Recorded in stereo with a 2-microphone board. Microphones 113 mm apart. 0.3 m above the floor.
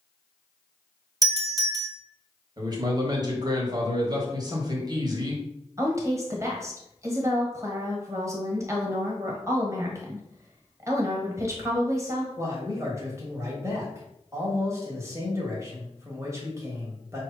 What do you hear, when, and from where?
1.2 s a doorbell: 30° right (ahead or behind), 1.6 m
2.6 s a man speaking: 35° right (ahead or behind), 1.4 m
5.8 s a woman speaking: 25° right (ahead or behind), 1.4 m
12.4 s a man speaking: 25° right (ahead or behind), 1.7 m